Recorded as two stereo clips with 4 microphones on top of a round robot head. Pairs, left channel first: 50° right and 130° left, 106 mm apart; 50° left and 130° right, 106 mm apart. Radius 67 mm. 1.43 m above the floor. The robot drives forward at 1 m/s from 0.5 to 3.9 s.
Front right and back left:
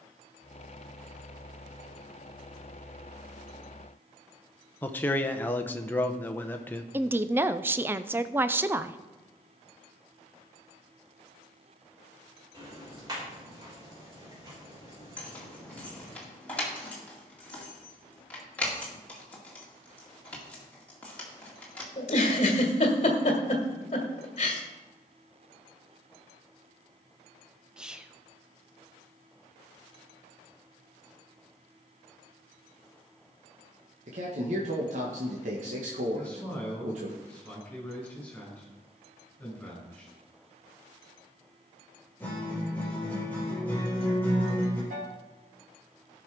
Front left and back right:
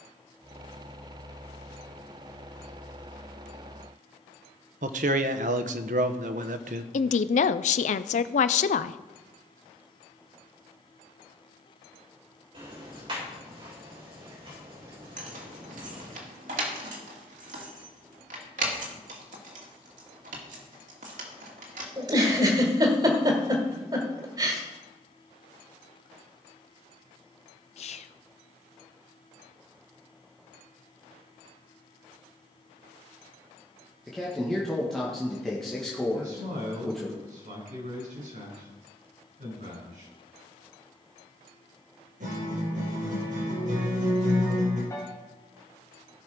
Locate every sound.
4.8 s a man speaking: 125° right, 0.9 m
6.9 s a woman speaking: 60° left, 0.6 m
12.5 s ticking: 175° right, 5.5 m
15.2 s keys jangling: 130° right, 2 m
22.0 s a giggle: 80° right, 1.7 m
27.8 s whispering: 45° left, 0.7 m
34.1 s a man speaking: 140° left, 1.7 m
36.1 s a man speaking: 130° right, 7 m
42.2 s a guitar: 125° right, 6 m
44.9 s a piano: 115° left, 2.5 m